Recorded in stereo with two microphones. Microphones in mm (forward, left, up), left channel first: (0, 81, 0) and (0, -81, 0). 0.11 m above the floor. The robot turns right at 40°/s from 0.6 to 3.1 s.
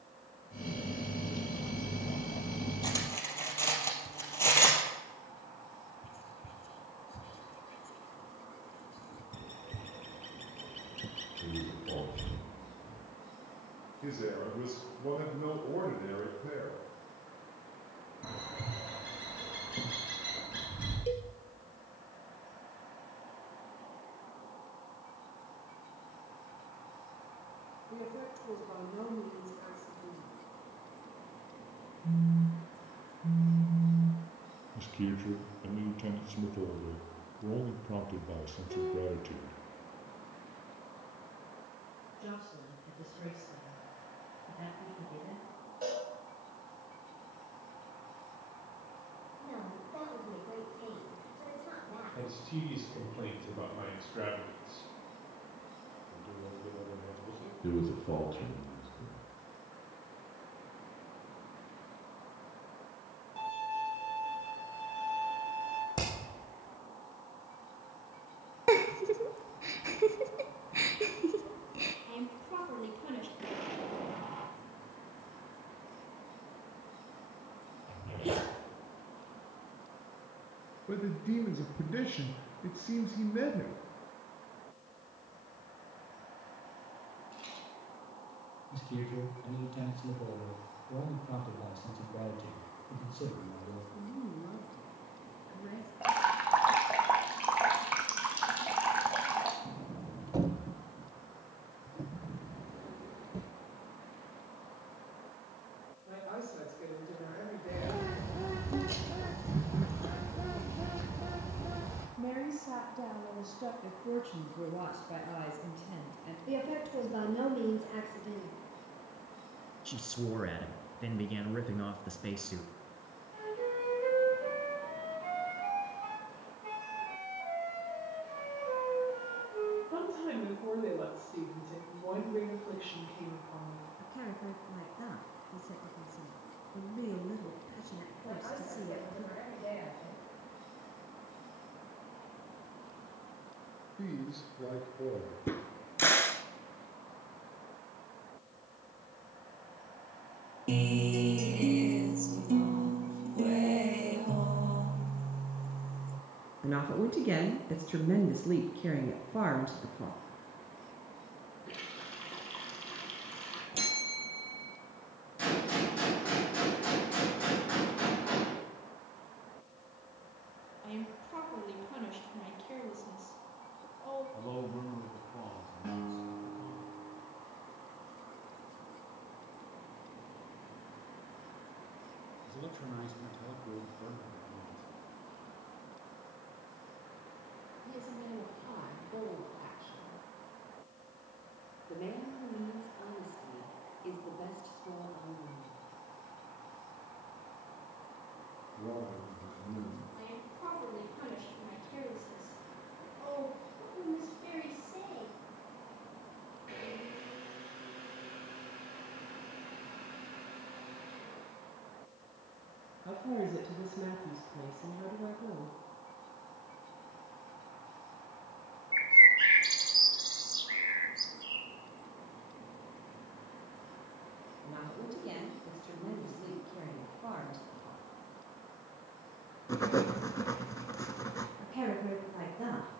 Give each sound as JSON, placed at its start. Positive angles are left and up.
{"t": 2.8, "sound": "cutlery clinking", "side_deg": 25, "distance_m": 1.8}
{"t": 6.0, "sound": "whispering", "side_deg": 40, "distance_m": 1.7}
{"t": 9.3, "sound": "a bird", "side_deg": -45, "distance_m": 0.6}
{"t": 11.4, "sound": "a man speaking", "side_deg": -75, "distance_m": 6.5}
{"t": 14.0, "sound": "a man speaking", "side_deg": -65, "distance_m": 5.0}
{"t": 18.2, "sound": "a bird", "side_deg": -10, "distance_m": 4.0}
{"t": 21.1, "sound": "a cowbell", "side_deg": 40, "distance_m": 1.3}
{"t": 27.9, "sound": "a woman speaking", "side_deg": -40, "distance_m": 4.0}
{"t": 32.0, "sound": "a phone buzzing", "side_deg": -15, "distance_m": 1.5}
{"t": 34.8, "sound": "a man speaking", "side_deg": -45, "distance_m": 2.0}
{"t": 38.7, "sound": "a piano", "side_deg": -75, "distance_m": 6.0}
{"t": 42.2, "sound": "a woman speaking", "side_deg": -70, "distance_m": 5.0}
{"t": 45.8, "sound": "a cowbell", "side_deg": -60, "distance_m": 5.0}
{"t": 49.4, "sound": "a woman speaking", "side_deg": -20, "distance_m": 8.5}
{"t": 52.1, "sound": "a man speaking", "side_deg": -30, "distance_m": 5.0}
{"t": 56.1, "sound": "a man speaking", "side_deg": -50, "distance_m": 3.0}
{"t": 57.6, "sound": "a man speaking", "side_deg": 30, "distance_m": 1.8}
{"t": 63.4, "sound": "a violin", "side_deg": 35, "distance_m": 2.0}
{"t": 66.0, "sound": "hammering", "side_deg": 25, "distance_m": 4.5}
{"t": 68.7, "sound": "a giggle", "side_deg": -20, "distance_m": 0.7}
{"t": 72.1, "sound": "a woman speaking", "side_deg": -45, "distance_m": 3.5}
{"t": 73.4, "sound": "an explosion", "side_deg": 5, "distance_m": 2.5}
{"t": 77.9, "sound": "a zipper", "side_deg": -40, "distance_m": 2.0}
{"t": 80.9, "sound": "a man speaking", "side_deg": 10, "distance_m": 1.3}
{"t": 87.3, "sound": "a rattle", "side_deg": -35, "distance_m": 2.0}
{"t": 88.7, "sound": "a man speaking", "side_deg": 35, "distance_m": 4.0}
{"t": 93.9, "sound": "a woman speaking", "side_deg": 25, "distance_m": 1.4}
{"t": 96.0, "sound": "dripping", "side_deg": -10, "distance_m": 1.7}
{"t": 99.7, "sound": "a sliding door", "side_deg": -25, "distance_m": 0.8}
{"t": 106.1, "sound": "a woman speaking", "side_deg": -70, "distance_m": 6.0}
{"t": 107.7, "sound": "a bird", "side_deg": -15, "distance_m": 1.4}
{"t": 112.2, "sound": "a woman speaking", "side_deg": -25, "distance_m": 4.5}
{"t": 113.8, "sound": "a woman speaking", "side_deg": -45, "distance_m": 1.7}
{"t": 116.5, "sound": "a woman speaking", "side_deg": -45, "distance_m": 3.0}
{"t": 119.8, "sound": "a man speaking", "side_deg": 5, "distance_m": 1.3}
{"t": 123.3, "sound": "a flute", "side_deg": -40, "distance_m": 5.0}
{"t": 129.9, "sound": "a woman speaking", "side_deg": -25, "distance_m": 7.0}
{"t": 134.0, "sound": "a woman speaking", "side_deg": 20, "distance_m": 1.4}
{"t": 138.2, "sound": "a woman speaking", "side_deg": 30, "distance_m": 7.0}
{"t": 144.0, "sound": "a man speaking", "side_deg": 0, "distance_m": 2.0}
{"t": 145.5, "sound": "a crack", "side_deg": 15, "distance_m": 0.5}
{"t": 150.7, "sound": "a guitar", "side_deg": -60, "distance_m": 0.6}
{"t": 156.6, "sound": "a woman speaking", "side_deg": -10, "distance_m": 1.2}
{"t": 161.7, "sound": "a running tap", "side_deg": 10, "distance_m": 2.5}
{"t": 163.7, "sound": "a bell", "side_deg": -35, "distance_m": 2.5}
{"t": 165.4, "sound": "a gunshot", "side_deg": 10, "distance_m": 6.5}
{"t": 170.8, "sound": "a woman speaking", "side_deg": 0, "distance_m": 3.5}
{"t": 174.3, "sound": "a man speaking", "side_deg": 15, "distance_m": 3.5}
{"t": 175.8, "sound": "a guitar", "side_deg": -15, "distance_m": 7.5}
{"t": 182.5, "sound": "a man speaking", "side_deg": -30, "distance_m": 2.0}
{"t": 187.8, "sound": "a woman speaking", "side_deg": -60, "distance_m": 3.0}
{"t": 191.9, "sound": "a woman speaking", "side_deg": 55, "distance_m": 3.0}
{"t": 198.8, "sound": "a man speaking", "side_deg": -25, "distance_m": 6.0}
{"t": 200.2, "sound": "a woman speaking", "side_deg": -25, "distance_m": 6.5}
{"t": 206.7, "sound": "a blender", "side_deg": -80, "distance_m": 7.0}
{"t": 213.1, "sound": "a woman speaking", "side_deg": -35, "distance_m": 1.8}
{"t": 218.9, "sound": "a bird", "side_deg": -25, "distance_m": 1.0}
{"t": 224.6, "sound": "a woman speaking", "side_deg": -30, "distance_m": 4.5}
{"t": 229.7, "sound": "writing", "side_deg": 20, "distance_m": 0.9}
{"t": 231.6, "sound": "a woman speaking", "side_deg": -30, "distance_m": 5.5}